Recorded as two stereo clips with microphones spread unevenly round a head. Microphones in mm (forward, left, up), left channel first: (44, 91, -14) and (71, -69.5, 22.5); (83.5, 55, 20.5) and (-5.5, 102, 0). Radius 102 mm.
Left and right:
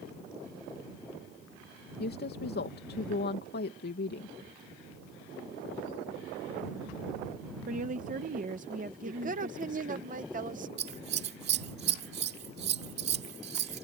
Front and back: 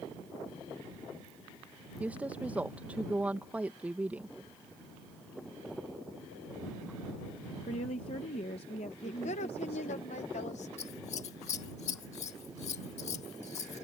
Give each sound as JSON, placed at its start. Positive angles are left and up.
{"t": 2.0, "sound": "a woman speaking", "azimuth_deg": 70}
{"t": 7.7, "sound": "a woman speaking", "azimuth_deg": -50}
{"t": 9.0, "sound": "a woman speaking", "azimuth_deg": -40}
{"t": 10.8, "sound": "scissors", "azimuth_deg": -70}